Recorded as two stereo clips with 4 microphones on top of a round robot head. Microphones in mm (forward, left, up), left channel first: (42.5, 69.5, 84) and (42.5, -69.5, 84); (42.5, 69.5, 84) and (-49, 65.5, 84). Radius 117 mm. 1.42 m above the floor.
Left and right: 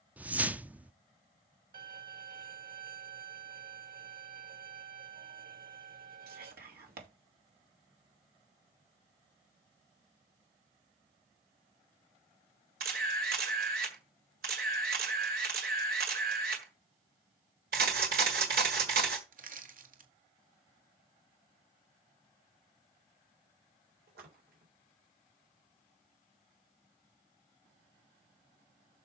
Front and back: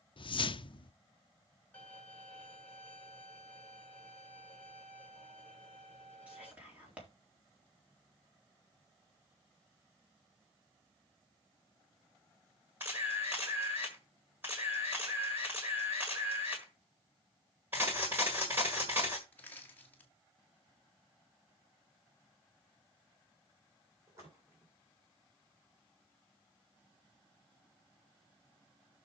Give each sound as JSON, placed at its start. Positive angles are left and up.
{"t": 0.2, "sound": "a whoosh", "azimuth_deg": -10, "distance_m": 0.6}
{"t": 1.7, "sound": "a violin", "azimuth_deg": -75, "distance_m": 5.0}
{"t": 6.3, "sound": "whispering", "azimuth_deg": -95, "distance_m": 3.5}
{"t": 12.8, "sound": "a camera shutter", "azimuth_deg": -100, "distance_m": 1.6}
{"t": 19.3, "sound": "crushing", "azimuth_deg": -70, "distance_m": 1.7}
{"t": 24.1, "sound": "a splash", "azimuth_deg": -110, "distance_m": 4.0}